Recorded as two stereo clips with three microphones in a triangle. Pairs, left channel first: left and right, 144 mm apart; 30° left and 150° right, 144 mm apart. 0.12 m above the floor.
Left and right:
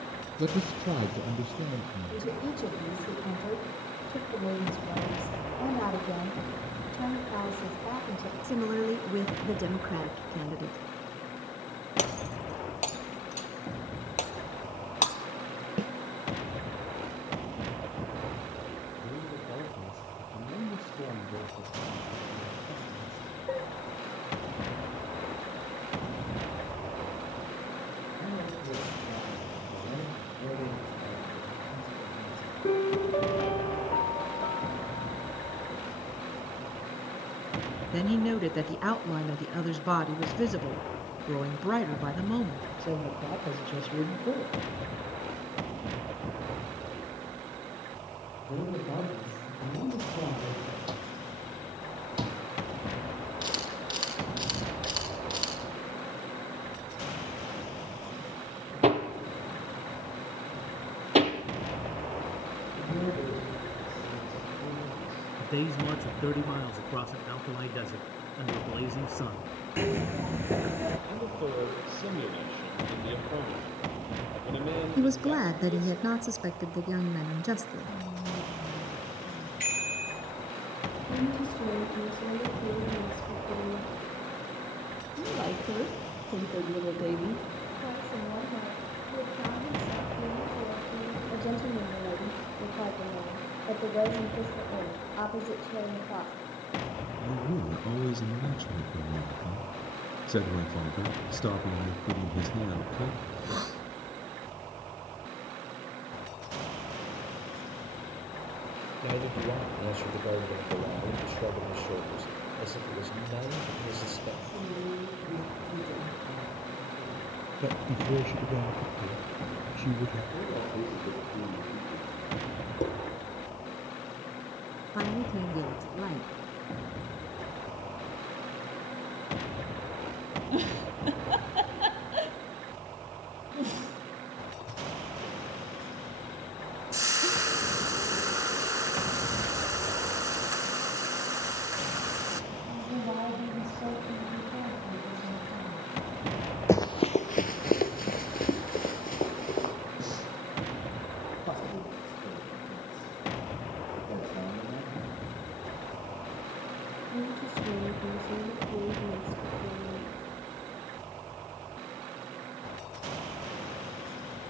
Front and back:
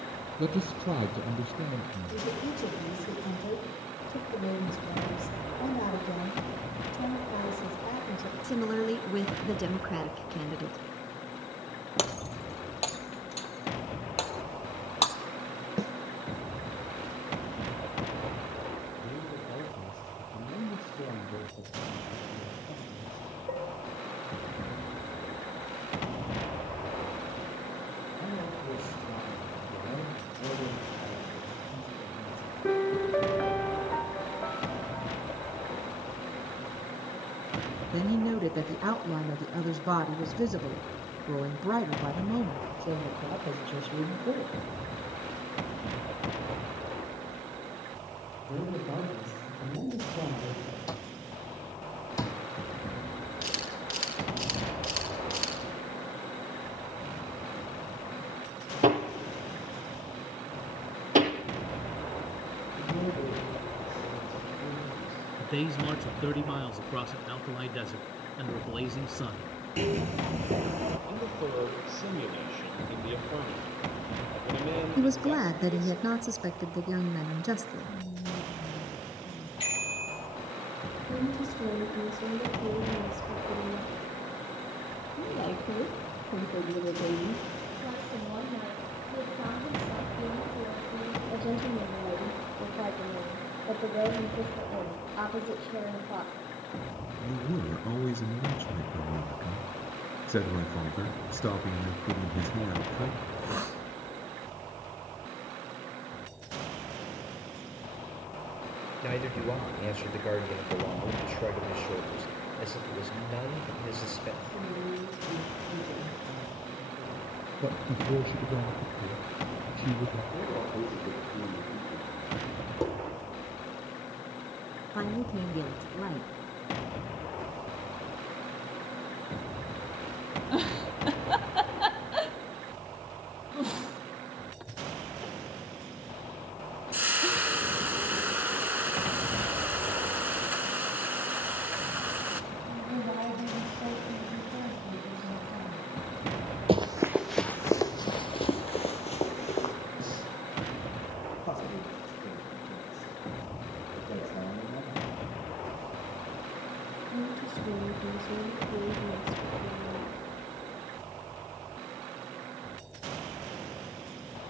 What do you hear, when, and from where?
0.4 s a man speaking: 125° right, 1.6 m
2.1 s a woman speaking: 40° left, 6.5 m
8.4 s a woman speaking: 55° right, 1.1 m
12.0 s breaking glass: 65° left, 1.2 m
15.8 s a snare drum: 85° right, 0.6 m
19.0 s a man speaking: 50° left, 4 m
23.5 s dishes clattering: 175° right, 5.5 m
28.2 s a man speaking: 80° left, 6 m
32.6 s a piano: 105° left, 0.9 m
37.9 s a woman speaking: straight behind, 1.4 m
42.8 s a man speaking: 175° left, 3.5 m
48.4 s a man speaking: 145° left, 7 m
50.9 s an alarm clock: 35° right, 1.7 m
53.4 s a camera shutter: 145° right, 7 m
58.8 s hammering: 130° right, 2.5 m
62.8 s a man speaking: 65° left, 8.5 m
65.4 s a man speaking: 130° left, 1.2 m
69.8 s a zipper: 160° right, 0.9 m
71.1 s a man speaking: 130° right, 3 m
75.0 s a woman speaking: 125° right, 1.2 m
77.8 s whispering: 35° left, 5.5 m
79.6 s a bicycle bell: 80° left, 8.5 m
81.1 s a woman speaking: 150° left, 6.5 m
85.2 s a woman speaking: straight ahead, 3.5 m
87.8 s a woman speaking: 160° left, 5 m
91.3 s a woman speaking: 155° left, 4 m
97.2 s a man speaking: 85° left, 1.5 m
103.2 s a hiss: 105° right, 1.3 m
109.0 s a man speaking: 50° right, 2.5 m
114.4 s a woman speaking: 130° right, 7.5 m
117.6 s a man speaking: 110° right, 2 m
120.3 s a man speaking: 105° left, 5 m
122.8 s dishes clattering: 120° left, 3.5 m
124.9 s a woman speaking: 70° left, 1.2 m
130.5 s a giggle: 65° right, 1.2 m
136.9 s frying: 100° right, 1.3 m
142.5 s a woman speaking: 135° right, 8 m
146.7 s running footsteps: 165° left, 1.0 m; by 149.7 s 70° left, 3.5 m
150.0 s breathing: 150° right, 3.5 m
151.4 s a man speaking: 65° left, 8.5 m
157.1 s a woman speaking: 165° right, 4 m